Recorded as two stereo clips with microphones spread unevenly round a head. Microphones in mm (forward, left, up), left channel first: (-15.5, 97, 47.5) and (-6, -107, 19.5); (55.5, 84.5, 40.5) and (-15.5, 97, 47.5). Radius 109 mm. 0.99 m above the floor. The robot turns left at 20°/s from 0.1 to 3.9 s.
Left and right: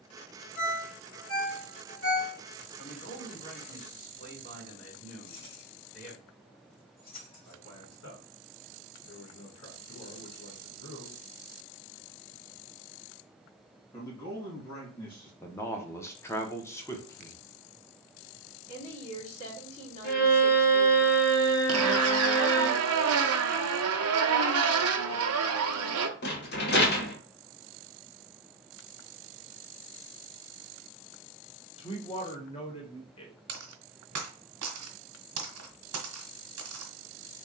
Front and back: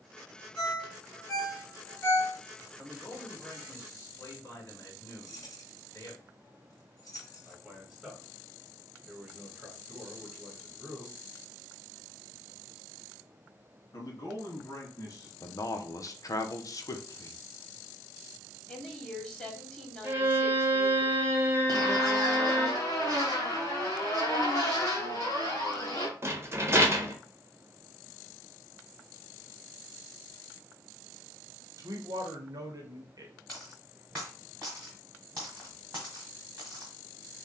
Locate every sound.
0.6 s a ringtone: 85° left, 1.8 m; by 2.4 s 50° left, 1.8 m
2.8 s a man speaking: 60° left, 2 m; by 6.2 s 35° left, 2 m
5.2 s keys jangling: 30° left, 2.0 m
7.5 s a man speaking: 80° left, 1.6 m
13.9 s a man speaking: 20° left, 2 m
15.4 s a man speaking: 15° left, 0.8 m
18.7 s a woman speaking: 65° left, 2 m
20.0 s a violin: 120° left, 1.1 m
21.7 s a zipper: 85° right, 0.7 m
26.2 s a rattle: 120° left, 1.1 m
31.8 s a man speaking: 155° left, 1.2 m
33.5 s a dropped coin: 100° right, 1.2 m